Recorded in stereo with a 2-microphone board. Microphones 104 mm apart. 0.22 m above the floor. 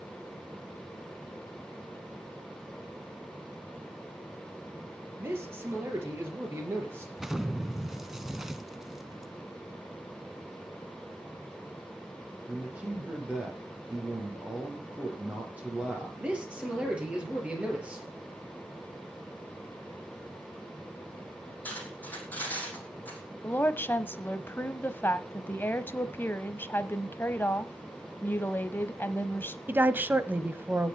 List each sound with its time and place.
5.2 s a man speaking: 20° right (ahead or behind), 5 m
7.2 s an explosion: 5° right (ahead or behind), 1.0 m
12.5 s a man speaking: 15° right (ahead or behind), 6.5 m
16.2 s a man speaking: 10° right (ahead or behind), 6 m
21.6 s cutlery clinking: 15° left (ahead or behind), 6 m
23.4 s a woman speaking: 20° left (ahead or behind), 1.0 m
29.7 s a woman speaking: 20° right (ahead or behind), 1.0 m